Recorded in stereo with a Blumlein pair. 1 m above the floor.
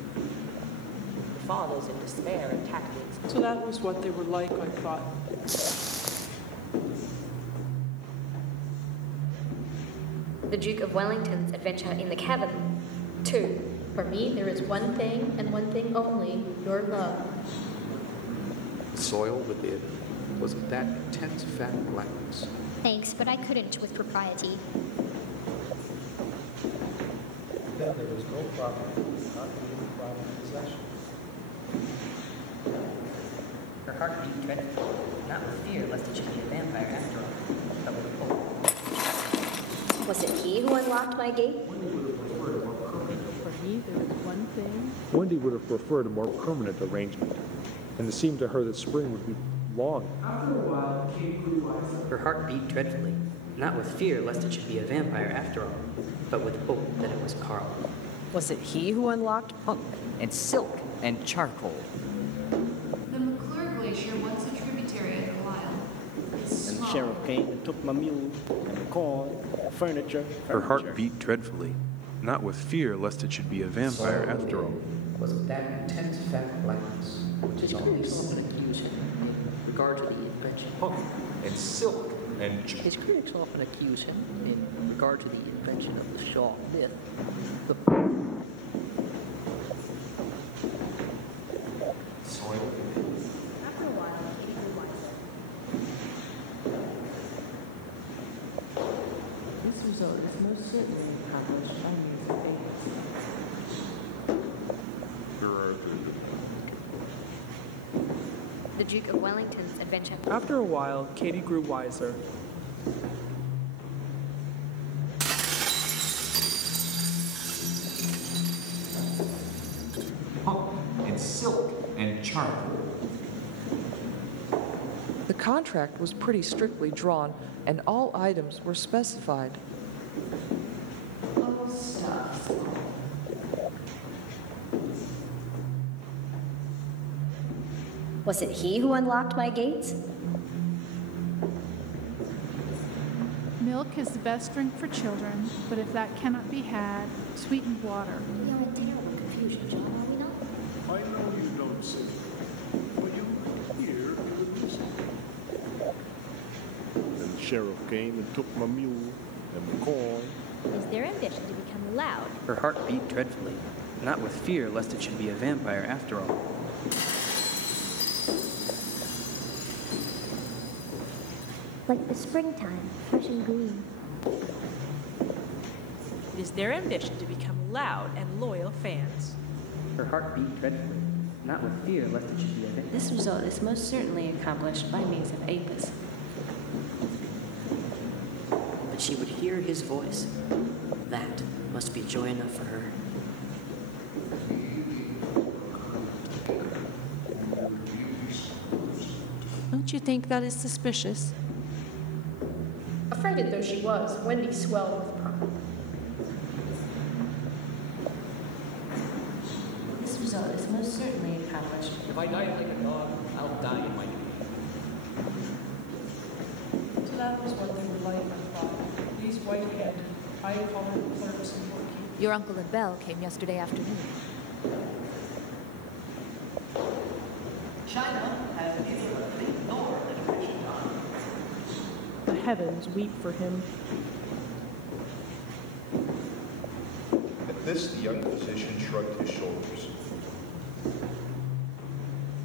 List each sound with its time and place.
1.4 s a woman speaking: 35° right, 3.5 m
3.3 s a woman speaking: 15° left, 2.5 m
5.5 s footsteps: straight ahead, 3 m
10.5 s a woman speaking: 25° right, 4 m
14.0 s a woman speaking: 15° left, 5 m
18.9 s a man speaking: 35° left, 2.5 m
22.8 s a woman speaking: 65° left, 1.0 m
27.8 s a man speaking: 10° left, 6 m
33.9 s a man speaking: 40° left, 5 m
38.6 s dishes clattering: 25° left, 1.2 m
40.1 s a woman speaking: 40° right, 3 m
41.6 s a man speaking: 5° right, 7.5 m
43.4 s a woman speaking: 40° left, 1.0 m
45.1 s a man speaking: 5° right, 0.6 m
50.2 s a woman speaking: 50° left, 9.5 m
52.1 s a man speaking: 30° right, 3.5 m
58.3 s a woman speaking: 30° left, 0.7 m
59.7 s a man speaking: 30° left, 0.9 m
63.0 s a woman speaking: 35° right, 9 m
66.7 s a man speaking: 25° left, 1.4 m
70.5 s a man speaking: 15° right, 0.7 m
73.8 s a man speaking: 15° right, 5.5 m
77.6 s a man speaking: 65° left, 2.5 m
80.8 s a man speaking: 30° right, 5 m
82.8 s a man speaking: 70° right, 0.8 m
87.9 s an explosion: 10° left, 0.8 m
92.2 s a man speaking: 5° right, 8 m
93.6 s a woman speaking: 60° left, 2 m
99.6 s a woman speaking: 70° left, 1.2 m
105.4 s a man speaking: 65° left, 1.0 m
108.8 s a woman speaking: 65° left, 0.8 m
110.3 s a woman speaking: 25° right, 1.5 m
115.2 s dishes clattering: 25° right, 0.8 m
120.5 s a man speaking: 30° right, 7.5 m
125.3 s a woman speaking: 50° right, 0.7 m
131.4 s a woman speaking: 50° right, 7.5 m
138.3 s a woman speaking: 5° right, 2.5 m
143.6 s a woman speaking: 25° right, 0.8 m
148.4 s a woman speaking: 70° right, 2.5 m
150.9 s a man speaking: 60° left, 2.5 m
157.2 s a man speaking: 45° right, 0.8 m
160.7 s a woman speaking: 40° left, 0.7 m
162.5 s a man speaking: 15° right, 1.5 m
166.9 s dishes clattering: 60° left, 4.5 m
171.9 s a woman speaking: 40° right, 0.9 m
176.3 s a woman speaking: 5° left, 1.7 m
180.0 s a man speaking: 50° left, 1.8 m
182.9 s a woman speaking: 45° right, 2.5 m
188.9 s a man speaking: 30° right, 3 m
194.3 s a man speaking: 55° left, 7 m
199.7 s a woman speaking: 25° left, 0.7 m
203.1 s a woman speaking: 20° right, 6 m
210.0 s a woman speaking: 30° left, 7 m
212.1 s a man speaking: 50° left, 5 m
217.1 s a woman speaking: 35° left, 8 m
222.2 s a woman speaking: 40° left, 0.7 m
227.9 s a man speaking: 40° right, 9 m
232.3 s a woman speaking: 5° right, 1.1 m
237.5 s a man speaking: 30° left, 5.5 m